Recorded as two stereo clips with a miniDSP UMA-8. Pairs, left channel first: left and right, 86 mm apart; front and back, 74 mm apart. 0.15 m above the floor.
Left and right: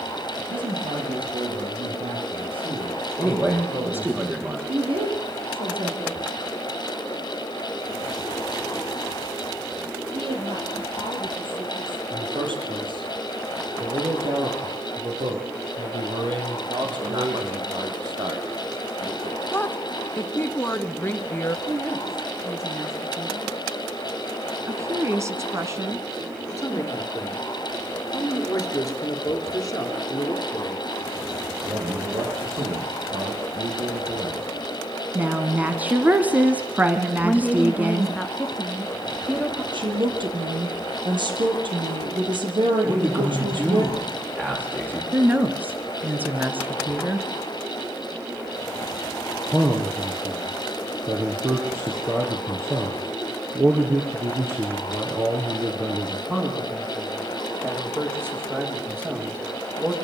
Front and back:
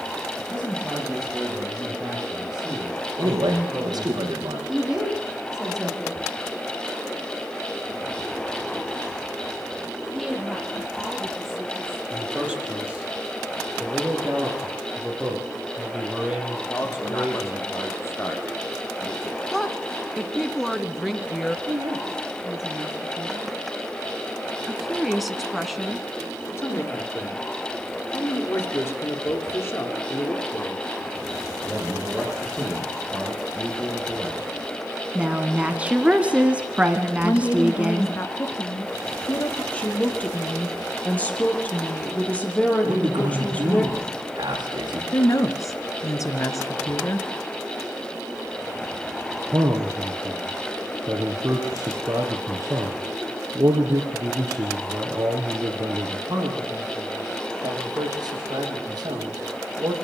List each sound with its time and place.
0.4 s a man speaking: 80° right, 6 m; by 4.2 s 105° right, 10.5 m
3.2 s a man speaking: 160° right, 4.5 m
4.7 s a woman speaking: 95° right, 7.5 m
10.1 s a woman speaking: 95° right, 4.5 m
12.1 s a man speaking: 105° right, 5 m
16.6 s a man speaking: 55° right, 4.5 m
19.5 s a woman speaking: 85° left, 1.1 m
21.7 s a woman speaking: 145° right, 7 m
24.7 s a woman speaking: 95° right, 1.5 m
26.5 s a man speaking: 45° left, 3 m
31.6 s a man speaking: 80° right, 8 m
35.1 s a woman speaking: 135° right, 1.2 m
37.2 s a woman speaking: 5° left, 1.2 m
39.7 s a woman speaking: 70° right, 3.5 m
42.8 s a man speaking: 160° right, 7.5 m
45.1 s a woman speaking: 25° right, 2 m
49.5 s a man speaking: 150° right, 3.5 m
56.3 s a man speaking: 150° right, 8.5 m